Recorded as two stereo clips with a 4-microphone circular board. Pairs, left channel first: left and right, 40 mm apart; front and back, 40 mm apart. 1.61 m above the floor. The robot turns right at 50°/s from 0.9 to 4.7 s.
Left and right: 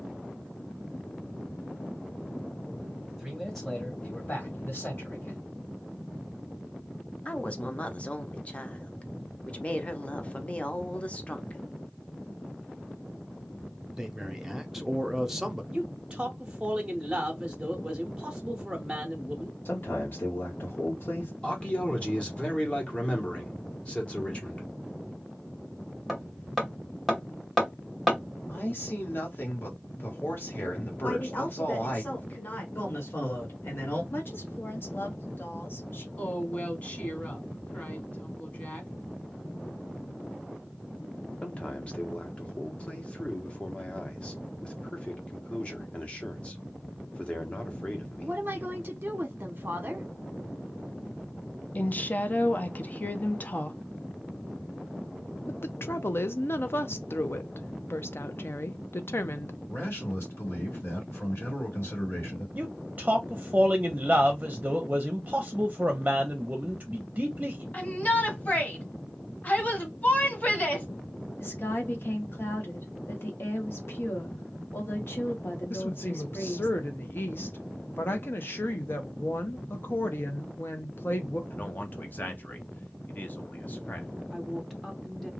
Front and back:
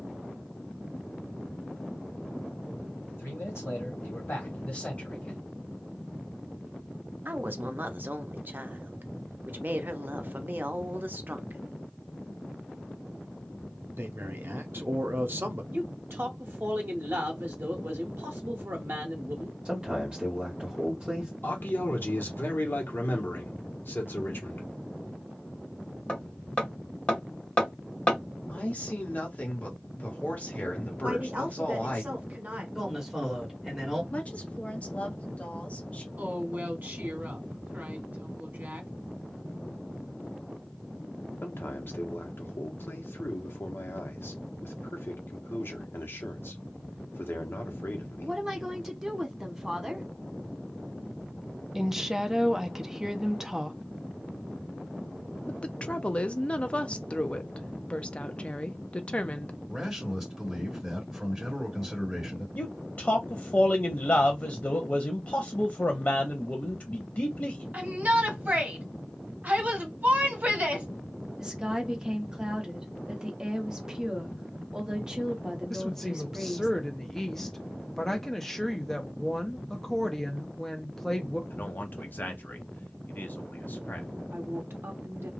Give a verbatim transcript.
Three minutes later, they were back in the center again. I was my mother's only child, which made her love for me all the stronger. Saint Mary acts, or of somebody. You talk of falling in love as though it was impossible for a man and woman. Sometimes they will act a whole place. Archaeology is very like remembering, said Sir Richmond. I see nothing but the horsehair and the birch. The That's all I... itself cannot. Gulness followed. And then all... Much as Florence loved the dolls... Oh, well, cheer up, cried Uncle Jack. Sometimes they will act a whole play through before my eyes, with perfect composure and assurance, for they are not afraid of me. What am I going to do with them, Father? In shadow, I could hear them talk. But the trouble is, none of us threw it, burst out Jerry, determined. Rationalists believe that, from general consideration... You talk of falling in love as though it was impossible for a man and woman to be deeply... I'm not afraid! I was born for this! The sky became clouded, but the air was pure, although chilled by the This would seem absurd in the East, but I can assure you that one accordion, when played... I don't want to exaggerate. It is only a scrap. I walked up and down.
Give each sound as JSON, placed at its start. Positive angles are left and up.
{"t": 3.1, "sound": "a man speaking", "azimuth_deg": -20, "distance_m": 1.7}
{"t": 7.2, "sound": "a woman speaking", "azimuth_deg": 145, "distance_m": 0.6}
{"t": 14.0, "sound": "a man speaking", "azimuth_deg": -170, "distance_m": 0.7}
{"t": 15.7, "sound": "a man speaking", "azimuth_deg": -160, "distance_m": 0.6}
{"t": 19.6, "sound": "a man speaking", "azimuth_deg": 120, "distance_m": 0.8}
{"t": 21.4, "sound": "a man speaking", "azimuth_deg": 30, "distance_m": 1.1}
{"t": 26.1, "sound": "hammering", "azimuth_deg": 5, "distance_m": 1.3}
{"t": 28.5, "sound": "a man speaking", "azimuth_deg": 55, "distance_m": 1.3}
{"t": 31.0, "sound": "a woman speaking", "azimuth_deg": 130, "distance_m": 1.3}
{"t": 32.8, "sound": "a man speaking", "azimuth_deg": 105, "distance_m": 1.2}
{"t": 34.1, "sound": "a woman speaking", "azimuth_deg": 60, "distance_m": 1.0}
{"t": 36.2, "sound": "a woman speaking", "azimuth_deg": 135, "distance_m": 1.2}
{"t": 41.4, "sound": "a man speaking", "azimuth_deg": 25, "distance_m": 0.9}
{"t": 48.2, "sound": "a woman speaking", "azimuth_deg": -105, "distance_m": 0.8}
{"t": 51.8, "sound": "a woman speaking", "azimuth_deg": 105, "distance_m": 0.5}
{"t": 55.5, "sound": "a woman speaking", "azimuth_deg": 65, "distance_m": 0.5}
{"t": 59.7, "sound": "a man speaking", "azimuth_deg": 100, "distance_m": 1.2}
{"t": 62.5, "sound": "a man speaking", "azimuth_deg": -40, "distance_m": 0.6}
{"t": 67.7, "sound": "a shout", "azimuth_deg": 135, "distance_m": 1.1}
{"t": 71.4, "sound": "a woman speaking", "azimuth_deg": 110, "distance_m": 0.9}
{"t": 75.7, "sound": "a woman speaking", "azimuth_deg": 85, "distance_m": 0.7}
{"t": 81.5, "sound": "a man speaking", "azimuth_deg": 45, "distance_m": 0.8}
{"t": 84.3, "sound": "a woman speaking", "azimuth_deg": 175, "distance_m": 0.5}